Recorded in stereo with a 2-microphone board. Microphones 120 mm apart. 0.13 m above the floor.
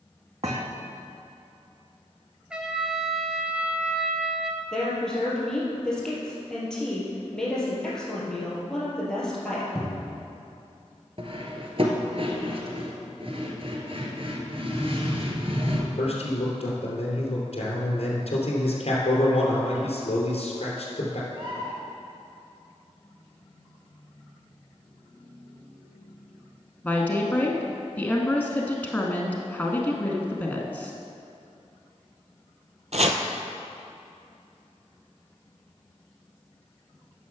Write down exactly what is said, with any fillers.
Their preserved meat, biscuits, and tea made us an excellent meal, one of the best I First he looked up and then he looked down, then tilting his cap over one eye, he slowly scratched the back. By daybreak, the Emperors had determined how to get rid of the beds.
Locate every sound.
0.4 s a thud: 60° right (ahead or behind), 1.8 m
2.5 s a trumpet: 10° right (ahead or behind), 0.8 m
4.7 s a woman speaking: 5° left (ahead or behind), 3 m
9.8 s a cupboard door: centre (ahead or behind), 1.8 m
11.2 s cutlery clinking: 50° right (ahead or behind), 1.4 m
16.0 s a man speaking: 55° left (ahead or behind), 2.5 m
21.3 s a bird: 40° right (ahead or behind), 3 m
26.8 s a woman speaking: 15° left (ahead or behind), 1.0 m
32.9 s chopping: 70° right (ahead or behind), 0.8 m